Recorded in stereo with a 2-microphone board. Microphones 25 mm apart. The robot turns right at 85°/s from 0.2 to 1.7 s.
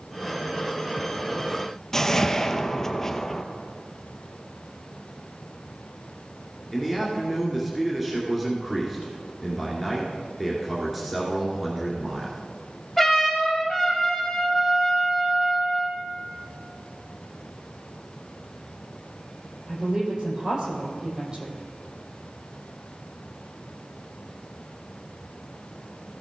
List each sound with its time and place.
1.9 s a whoosh: 20° left (ahead or behind), 0.7 m
6.7 s a man speaking: 5° right (ahead or behind), 2 m
13.0 s a trumpet: 5° left (ahead or behind), 2 m
19.7 s a woman speaking: 35° right (ahead or behind), 3.5 m